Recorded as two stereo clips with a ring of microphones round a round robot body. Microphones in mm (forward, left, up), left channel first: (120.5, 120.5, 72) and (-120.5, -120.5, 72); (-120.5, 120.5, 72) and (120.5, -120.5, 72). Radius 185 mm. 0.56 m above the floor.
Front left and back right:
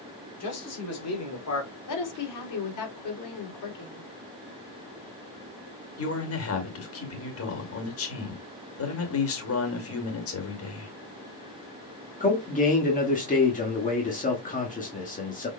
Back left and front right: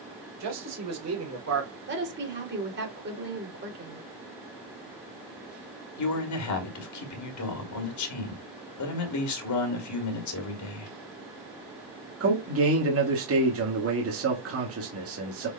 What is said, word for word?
Just as he was leaving the park... Let us be happy without quibbling or quirking. You are in the habit of keeping your dog on the chain. Let him at least run a few minutes every day. Cope gained another stage on the way to self-consciousness and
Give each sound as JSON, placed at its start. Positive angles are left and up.
{"t": 0.4, "sound": "a man speaking", "azimuth_deg": 0, "distance_m": 3.5}
{"t": 1.9, "sound": "a woman speaking", "azimuth_deg": 15, "distance_m": 2.5}
{"t": 6.0, "sound": "a man speaking", "azimuth_deg": 95, "distance_m": 2.0}
{"t": 12.2, "sound": "a man speaking", "azimuth_deg": -15, "distance_m": 1.4}